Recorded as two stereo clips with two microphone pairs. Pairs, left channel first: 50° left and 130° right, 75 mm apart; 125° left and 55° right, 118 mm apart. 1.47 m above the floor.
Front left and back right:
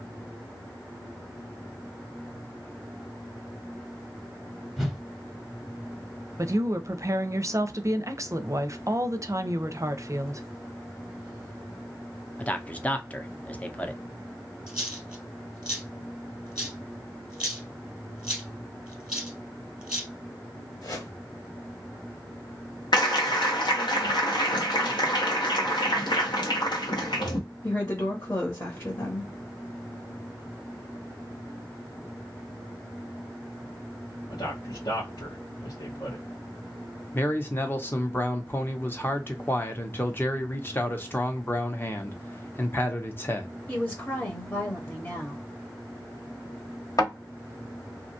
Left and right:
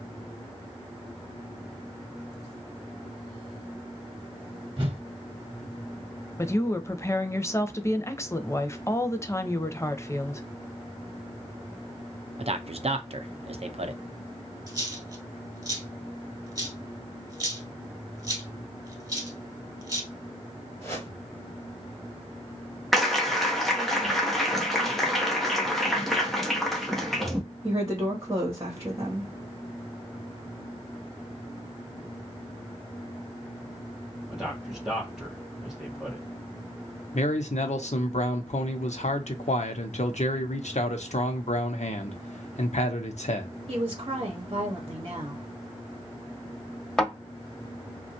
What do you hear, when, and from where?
4.8 s a whoosh: 50° right, 1.0 m
6.4 s a woman speaking: 170° right, 0.5 m
12.4 s a man speaking: 30° right, 0.5 m
14.7 s a dropped coin: 65° right, 1.6 m
20.8 s a whoosh: 60° left, 1.8 m
22.9 s a clap: 35° left, 0.8 m
27.6 s a woman speaking: 5° left, 1.2 m
34.3 s a man speaking: 30° left, 1.0 m
37.1 s a man speaking: 115° left, 0.7 m
43.7 s a woman speaking: 15° right, 0.9 m
47.0 s a thud: 40° left, 1.7 m